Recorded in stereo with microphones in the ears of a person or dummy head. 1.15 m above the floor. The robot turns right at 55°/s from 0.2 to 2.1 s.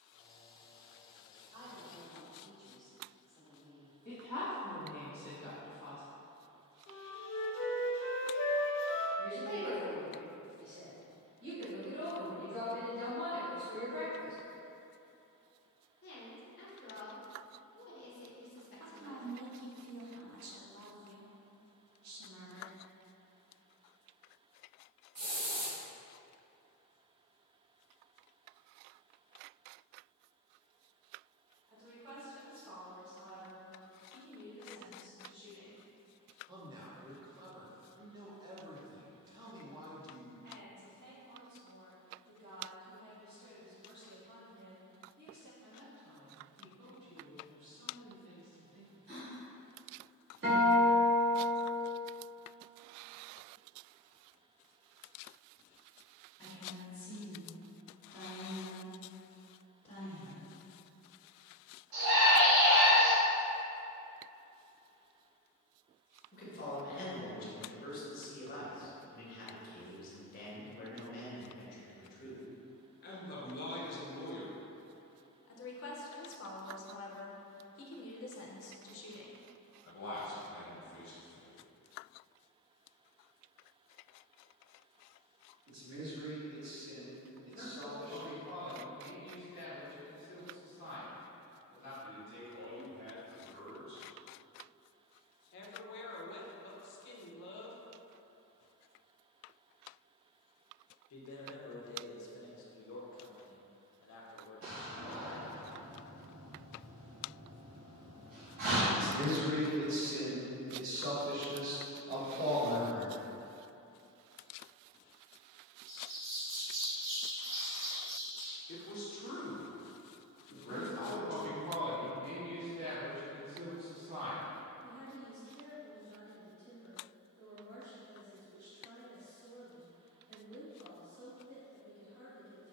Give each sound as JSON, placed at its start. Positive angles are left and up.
{"t": 1.5, "sound": "a woman speaking", "azimuth_deg": -25, "distance_m": 1.2}
{"t": 4.0, "sound": "a woman speaking", "side_deg": 15, "distance_m": 1.0}
{"t": 6.9, "sound": "a flute", "side_deg": 75, "distance_m": 0.9}
{"t": 9.2, "sound": "a woman speaking", "side_deg": -55, "distance_m": 1.4}
{"t": 16.0, "sound": "a woman speaking", "side_deg": 50, "distance_m": 0.7}
{"t": 18.8, "sound": "a woman speaking", "side_deg": -85, "distance_m": 0.7}
{"t": 25.1, "sound": "a hiss", "side_deg": -50, "distance_m": 1.2}
{"t": 31.7, "sound": "a woman speaking", "side_deg": -40, "distance_m": 0.9}
{"t": 36.5, "sound": "a man speaking", "side_deg": -20, "distance_m": 0.8}
{"t": 40.4, "sound": "a woman speaking", "side_deg": -50, "distance_m": 1.7}
{"t": 45.6, "sound": "a woman speaking", "side_deg": -70, "distance_m": 1.7}
{"t": 49.1, "sound": "a gasp", "side_deg": -60, "distance_m": 1.9}
{"t": 50.4, "sound": "a guitar", "side_deg": -60, "distance_m": 1.2}
{"t": 56.4, "sound": "a woman speaking", "side_deg": 15, "distance_m": 1.3}
{"t": 61.9, "sound": "a scream", "side_deg": -65, "distance_m": 0.7}
{"t": 66.3, "sound": "a man speaking", "side_deg": 50, "distance_m": 1.2}
{"t": 73.0, "sound": "a man speaking", "side_deg": 45, "distance_m": 0.7}
{"t": 75.5, "sound": "a woman speaking", "side_deg": 65, "distance_m": 0.6}
{"t": 79.9, "sound": "a man speaking", "side_deg": 70, "distance_m": 0.6}
{"t": 85.7, "sound": "a man speaking", "side_deg": -75, "distance_m": 1.8}
{"t": 87.4, "sound": "a man speaking", "side_deg": 45, "distance_m": 0.8}
{"t": 92.0, "sound": "a man speaking", "side_deg": -50, "distance_m": 1.7}
{"t": 95.5, "sound": "a woman speaking", "side_deg": 60, "distance_m": 0.6}
{"t": 101.1, "sound": "a man speaking", "side_deg": 75, "distance_m": 0.7}
{"t": 104.6, "sound": "a door slam", "side_deg": -70, "distance_m": 0.9}
{"t": 108.9, "sound": "a man speaking", "side_deg": -45, "distance_m": 1.2}
{"t": 115.9, "sound": "a bird", "side_deg": -40, "distance_m": 1.2}
{"t": 118.7, "sound": "a man speaking", "side_deg": 50, "distance_m": 0.5}
{"t": 120.5, "sound": "a man speaking", "side_deg": -25, "distance_m": 0.6}
{"t": 124.8, "sound": "a woman speaking", "side_deg": -80, "distance_m": 1.9}